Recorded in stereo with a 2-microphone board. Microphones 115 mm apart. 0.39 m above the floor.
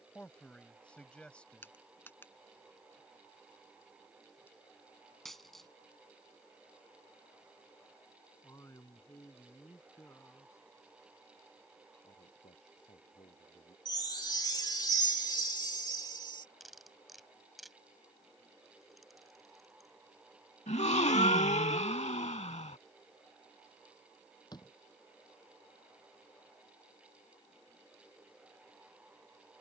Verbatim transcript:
Porphyry suggested. I am holding you guys. I don't guess can't hold it.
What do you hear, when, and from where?
0.1 s a man speaking: 10° left (ahead or behind)
1.6 s crushing: 20° left (ahead or behind)
5.2 s a dropped coin: 5° left (ahead or behind)
8.4 s a man speaking: 25° left (ahead or behind)
12.0 s a man speaking: 80° left
13.8 s a chime: 35° left (ahead or behind)
16.6 s cutlery clinking: centre (ahead or behind)
20.7 s a gasp: 70° left (ahead or behind)
24.5 s a door slam: 35° left (ahead or behind)